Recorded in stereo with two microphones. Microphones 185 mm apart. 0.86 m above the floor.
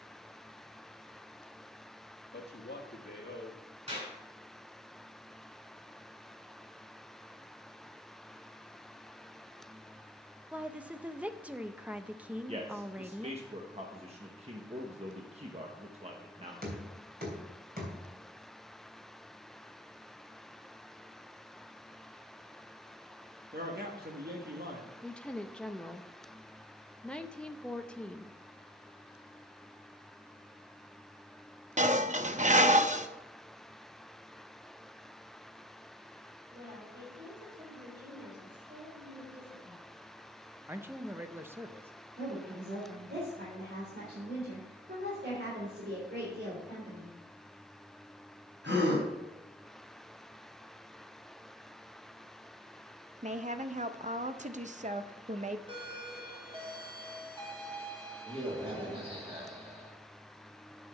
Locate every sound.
2.3 s a man speaking: 65° left (ahead or behind), 1.6 m
3.9 s a clap: 35° right (ahead or behind), 5.5 m
10.5 s a woman speaking: 10° right (ahead or behind), 0.5 m
12.5 s a man speaking: 35° right (ahead or behind), 1.0 m
16.6 s knocking: 55° right (ahead or behind), 3 m
23.5 s a man speaking: 60° right (ahead or behind), 1.3 m
25.0 s a woman speaking: 5° left (ahead or behind), 0.6 m
31.8 s dishes clattering: 40° right (ahead or behind), 0.6 m
36.5 s a woman speaking: 75° right (ahead or behind), 4 m
40.7 s a man speaking: 10° right (ahead or behind), 0.6 m
42.2 s a woman speaking: 75° right (ahead or behind), 3.5 m
48.6 s a gasp: 80° right, 5 m
53.2 s a woman speaking: 40° right (ahead or behind), 0.6 m
55.7 s a doorbell: 30° right (ahead or behind), 2 m